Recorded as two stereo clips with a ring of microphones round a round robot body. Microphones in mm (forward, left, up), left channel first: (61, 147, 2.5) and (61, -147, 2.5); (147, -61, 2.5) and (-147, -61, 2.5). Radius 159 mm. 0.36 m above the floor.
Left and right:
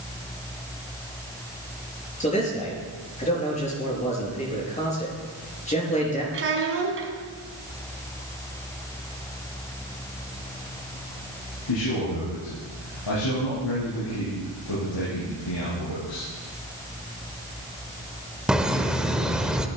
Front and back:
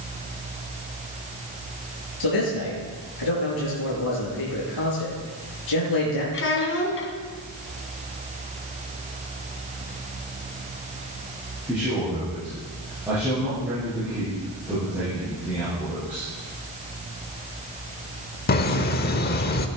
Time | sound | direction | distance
2.2 | a man speaking | 25° left | 6 m
6.3 | a child speaking | 45° right | 3 m
11.7 | a man speaking | 95° left | 7 m
18.5 | laughter | 5° right | 1.0 m